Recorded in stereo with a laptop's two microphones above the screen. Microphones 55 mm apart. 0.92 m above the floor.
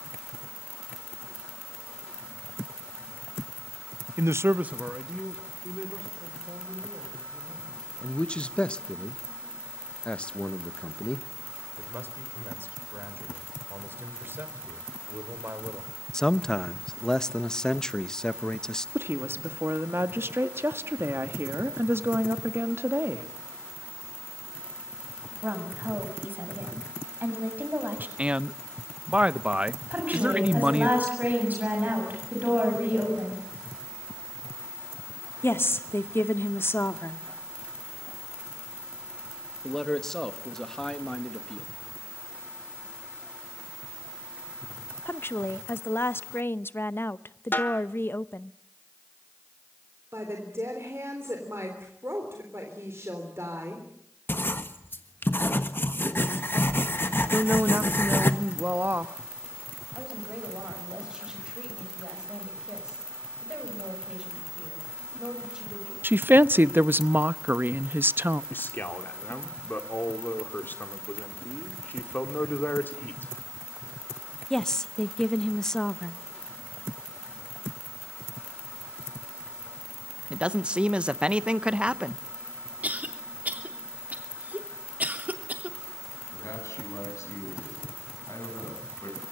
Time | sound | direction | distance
4.2 | a man speaking | 55° right (ahead or behind) | 0.7 m
8.0 | a man speaking | 20° left (ahead or behind) | 0.9 m
11.8 | a man speaking | 45° right (ahead or behind) | 3.5 m
16.1 | a man speaking | 15° left (ahead or behind) | 1.0 m
18.9 | a woman speaking | 50° right (ahead or behind) | 1.9 m
25.4 | a woman speaking | 40° right (ahead or behind) | 6 m
28.2 | a man speaking | 20° right (ahead or behind) | 0.6 m
29.9 | a woman speaking | 35° right (ahead or behind) | 7.5 m
35.4 | a woman speaking | 50° left (ahead or behind) | 1.8 m
39.6 | a man speaking | 10° left (ahead or behind) | 1.3 m
45.0 | a woman speaking | 50° left (ahead or behind) | 0.8 m
47.5 | a snare drum | 40° left (ahead or behind) | 1.3 m
50.1 | a woman speaking | 60° right (ahead or behind) | 3.5 m
54.3 | writing | 45° left (ahead or behind) | 1.5 m
57.3 | a woman speaking | 40° right (ahead or behind) | 1.2 m
59.9 | a woman speaking | 15° right (ahead or behind) | 5.5 m
66.0 | a woman speaking | 40° right (ahead or behind) | 0.7 m
68.5 | a man speaking | 40° left (ahead or behind) | 1.9 m
74.5 | a woman speaking | 15° left (ahead or behind) | 0.9 m
80.3 | a man speaking | 20° right (ahead or behind) | 0.6 m
82.8 | a cough | 30° right (ahead or behind) | 3 m
86.3 | a man speaking | 70° left (ahead or behind) | 7 m